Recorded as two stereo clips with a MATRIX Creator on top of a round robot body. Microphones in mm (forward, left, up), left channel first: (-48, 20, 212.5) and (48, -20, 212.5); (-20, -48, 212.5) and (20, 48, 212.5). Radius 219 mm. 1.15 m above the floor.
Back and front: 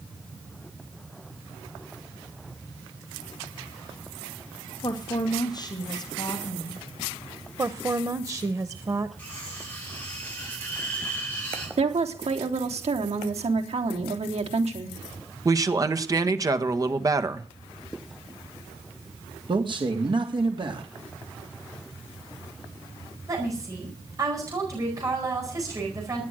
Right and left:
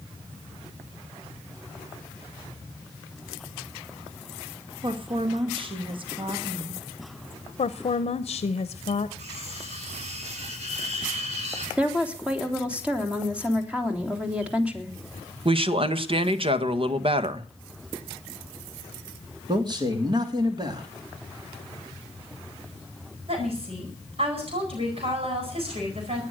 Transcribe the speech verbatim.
For four months she has fought me. For four months she has fought. There was quite a little stir among the summer colony over the adventure. We shall understand each other a little better. Don't say nothing about it. Let me see. I was told to read Carlyle's History of the French.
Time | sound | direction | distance
4.8 | a woman speaking | 105° left | 2.5 m
7.6 | a woman speaking | 85° right | 0.7 m
9.2 | cutlery clinking | 85° left | 6.5 m
11.8 | a woman speaking | 10° right | 3.5 m
15.4 | a woman speaking | 35° left | 1.9 m
19.5 | a man speaking | 20° left | 3.5 m
23.3 | a woman speaking | 35° left | 9 m